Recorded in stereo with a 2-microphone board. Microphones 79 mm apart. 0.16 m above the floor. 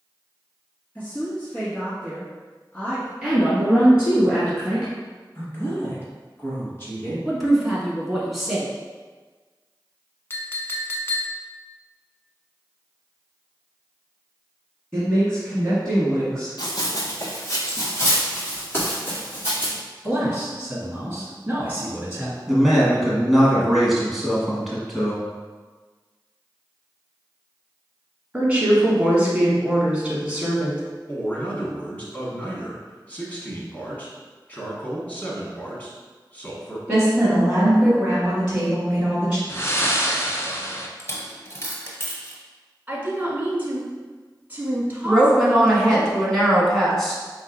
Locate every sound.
0.9 s a woman speaking: 20° left (ahead or behind), 1.8 m
3.2 s a woman speaking: 5° right (ahead or behind), 1.8 m
5.3 s a woman speaking: 30° left (ahead or behind), 1.9 m
7.2 s a woman speaking: centre (ahead or behind), 1.3 m
10.3 s a clink: 30° left (ahead or behind), 0.8 m
14.9 s a man speaking: 10° left (ahead or behind), 1.7 m
16.6 s running footsteps: 60° left (ahead or behind), 1.1 m; by 19.8 s 25° left (ahead or behind), 3.5 m
20.0 s a man speaking: 15° right (ahead or behind), 1.8 m
22.5 s a man speaking: centre (ahead or behind), 1.4 m
28.3 s a woman speaking: 15° right (ahead or behind), 1.3 m
31.1 s a man speaking: 20° left (ahead or behind), 1.0 m
36.9 s a woman speaking: 5° right (ahead or behind), 1.8 m
39.5 s breathing: 35° left (ahead or behind), 0.5 m
41.0 s a dropped coin: 35° left (ahead or behind), 1.3 m
42.9 s a woman speaking: 20° right (ahead or behind), 1.3 m
45.0 s a woman speaking: 5° left (ahead or behind), 1.2 m